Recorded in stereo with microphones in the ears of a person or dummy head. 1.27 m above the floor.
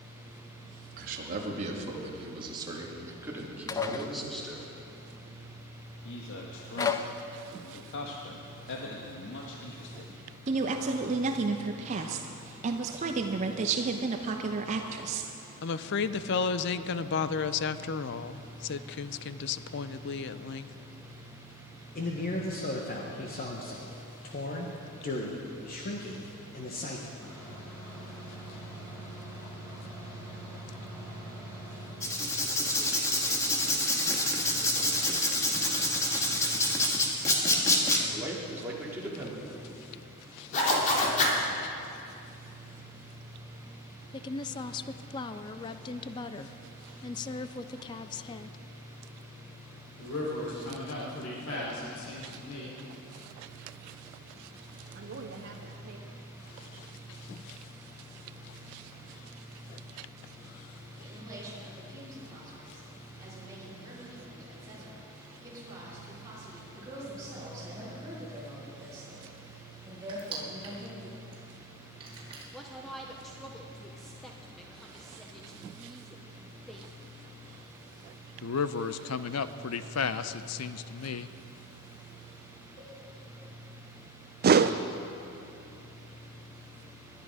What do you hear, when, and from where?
1.0 s a man speaking: 50° right (ahead or behind), 3 m; by 4.7 s 5° left (ahead or behind), 3.5 m
3.7 s dishes clattering: 20° left (ahead or behind), 0.6 m
6.0 s a man speaking: 75° left (ahead or behind), 1.4 m
10.5 s a woman speaking: 40° right (ahead or behind), 0.8 m
15.6 s a woman speaking: 60° left (ahead or behind), 0.6 m
21.9 s a man speaking: 40° left (ahead or behind), 1.4 m
27.2 s a microwave: 15° left (ahead or behind), 4.5 m
32.0 s writing: 15° left (ahead or behind), 2.0 m
38.1 s a man speaking: 10° right (ahead or behind), 3 m
40.5 s a zipper: 45° left (ahead or behind), 3 m
44.1 s a woman speaking: 20° left (ahead or behind), 0.5 m
50.0 s a man speaking: 80° left, 3.5 m
54.9 s a woman speaking: 65° right (ahead or behind), 1.3 m
60.9 s a woman speaking: 20° right (ahead or behind), 7 m
66.8 s a woman speaking: 20° right (ahead or behind), 7 m
70.1 s crushing: 30° right (ahead or behind), 4.5 m
72.5 s a woman speaking: centre (ahead or behind), 0.9 m
78.4 s a man speaking: 80° left, 0.6 m
82.8 s a cowbell: 5° left (ahead or behind), 3.5 m
84.4 s a whoosh: 50° right (ahead or behind), 0.5 m